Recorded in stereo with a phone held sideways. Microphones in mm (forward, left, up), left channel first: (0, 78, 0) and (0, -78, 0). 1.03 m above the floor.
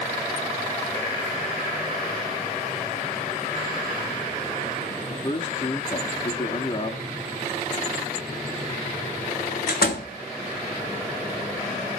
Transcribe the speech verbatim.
First two calls, quickly on your up.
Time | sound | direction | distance
5.1 | a man speaking | 40° left (ahead or behind) | 1.8 m
9.7 | a door slam | 80° left | 1.6 m